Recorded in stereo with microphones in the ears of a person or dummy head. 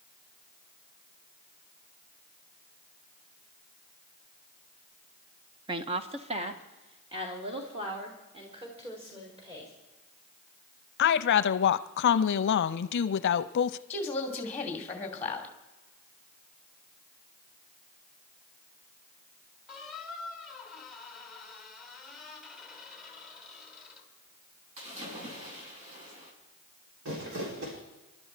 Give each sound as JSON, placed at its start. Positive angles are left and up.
{"t": 5.7, "sound": "a woman speaking", "side_deg": -25, "distance_m": 0.6}
{"t": 11.0, "sound": "a woman speaking", "side_deg": 60, "distance_m": 0.6}
{"t": 13.9, "sound": "a woman speaking", "side_deg": 10, "distance_m": 2.5}
{"t": 19.7, "sound": "a squeak", "side_deg": -5, "distance_m": 2.5}
{"t": 24.8, "sound": "a splash", "side_deg": -35, "distance_m": 6.0}
{"t": 27.1, "sound": "crumpling", "side_deg": -70, "distance_m": 3.5}